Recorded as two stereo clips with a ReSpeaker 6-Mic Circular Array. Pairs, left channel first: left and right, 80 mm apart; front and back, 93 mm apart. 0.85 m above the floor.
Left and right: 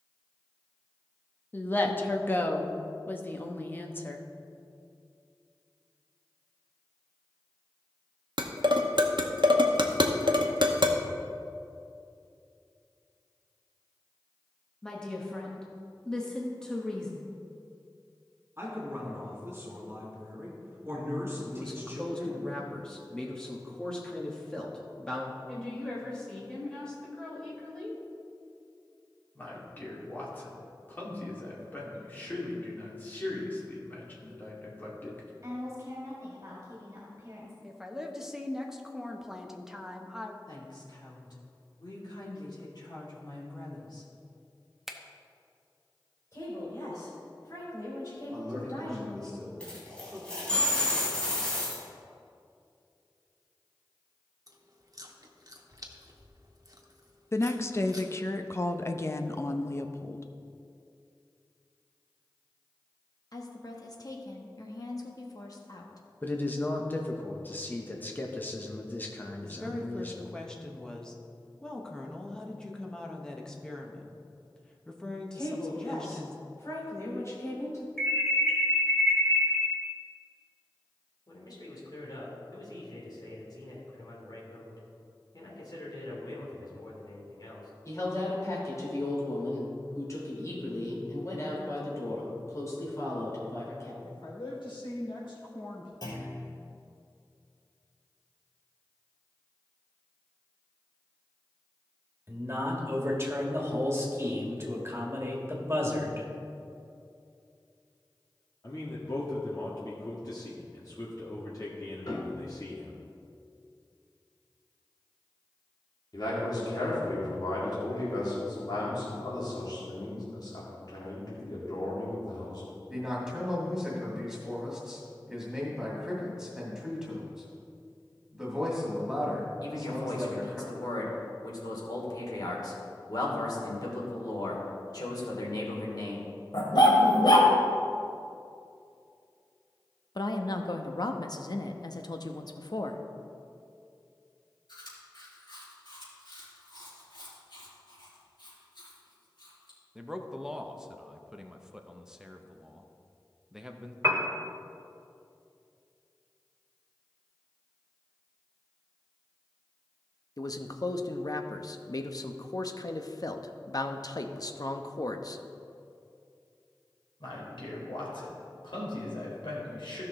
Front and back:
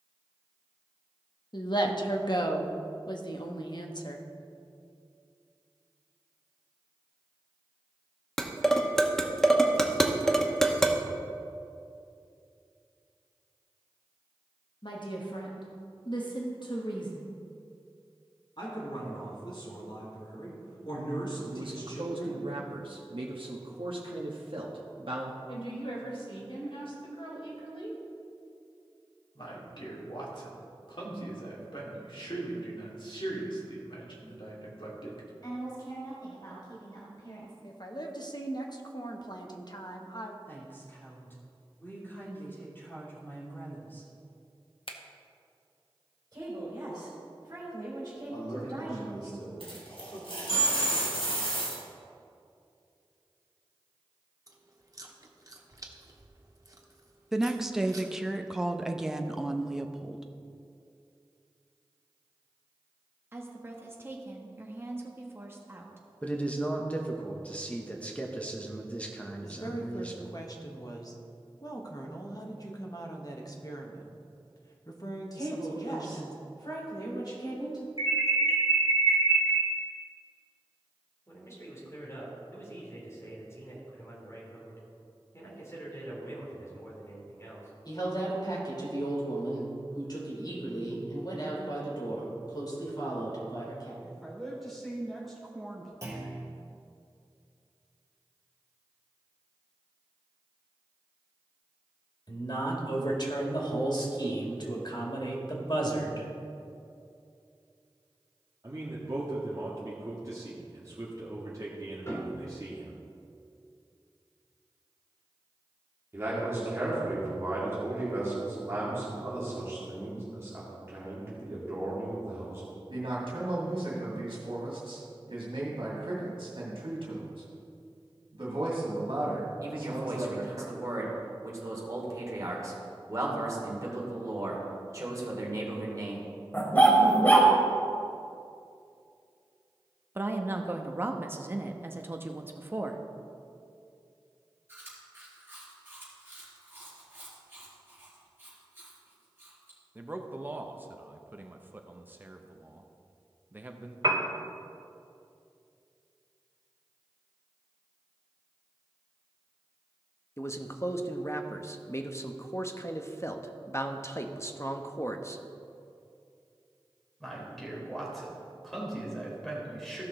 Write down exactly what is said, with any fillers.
Let her go, was the only answer. My dear friend, listen to reason. I could run an office or a library, or nurse and These teach clothes are children. wrappers made of some coarse kind of felt bound. And do you ever see him? Asked the girl eagerly. My dear Watson, clumsy as I have been, you surely do not seriously imagine that I neglected. Animals care nothing about keeping up appearances. If I live to see next corn planting time, I... Thanks, Count. Will you kindly take charge of my umbrellas? Cable, yes. Frankly, which cable to diamond? The next day, the curate called again on Leopold. As the breath is taken, your hands will be forced out. But it is not difficult to see that skepticism of this kind is unreasonable. The very first question was, well, Colonel, how did you come out on that experiment? Referring to Cable, some suggestions... Yes. Frankly, which cable to... When a mystery was cleared up, it was easy to say that Zeena had put him on the right road. And I considered it a whim of his more than anything else. He held out a package to the old woman, who took it eagerly and went out by the door, closely followed by her cat. If I live to see next corn... Not overturn the whole scheme to accommodate the buzzard. I mean that both of them ought to be quick to see and swift to overtake the enemy when they see him. He likewise carefully provided only vessels, lamps, and other such things as appertain to the adorning of the house. The nocturnal music of these forests is made by crickets and tree toads. The voice of the latter... Even your voice repeats the word which those old patriarchs, well versed in biblical lore, chose for their neighborhood name. But I am not going to rob Missus Innet, as I told you once before. They broke the law, said I, putting my foot on the stair of the law. They have been... It was enclosed in wrappers made of some coarse kind of felt, bound tight with strong cords. My dear Watson, clumsy as I have been, you should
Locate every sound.
1.5 s a woman speaking: 30° left, 1.0 m
8.4 s dishes clattering: 85° right, 0.8 m
14.8 s a woman speaking: 10° left, 1.0 m
18.6 s a man speaking: 25° right, 2.5 m
21.5 s a man speaking: 170° left, 1.1 m
25.5 s a woman speaking: 15° left, 3.5 m
29.4 s a man speaking: 25° left, 2.5 m
35.4 s a woman speaking: 40° right, 2.0 m
37.6 s a woman speaking: 5° right, 1.0 m
40.5 s a woman speaking: 65° left, 3 m
44.9 s a finger snap: straight ahead, 0.9 m
46.3 s a woman speaking: 130° left, 3.5 m
48.3 s a man speaking: 10° left, 2 m
49.6 s a dropped coin: 15° left, 3 m
54.5 s chewing: 130° right, 1.0 m
57.3 s a woman speaking: 100° left, 0.6 m
63.3 s a woman speaking: 120° left, 1.3 m
66.2 s a man speaking: 60° left, 0.9 m
69.4 s a woman speaking: 15° left, 1.1 m
75.3 s a woman speaking: 40° left, 3.5 m
78.0 s an alarm: 10° left, 3 m
81.3 s a man speaking: 60° left, 3 m
87.8 s a woman speaking: 40° left, 3 m
94.0 s a woman speaking: 90° left, 3 m
96.0 s a clunk: 125° left, 3.5 m
102.3 s a man speaking: 35° right, 2.0 m
108.6 s a man speaking: 130° left, 1.4 m
112.1 s a piano: 60° left, 1.6 m
116.1 s a man speaking: 120° left, 2.5 m
122.9 s a man speaking: 170° right, 2 m
129.6 s a man speaking: 125° left, 2 m
136.5 s a dog barking: 70° left, 1.7 m
140.2 s a woman speaking: 115° left, 0.8 m
144.7 s chewing: 115° left, 3.5 m
149.9 s a man speaking: 155° right, 0.7 m
154.0 s a piano: 140° right, 1.2 m
160.4 s a man speaking: 55° left, 0.7 m
167.2 s a man speaking: 90° left, 3 m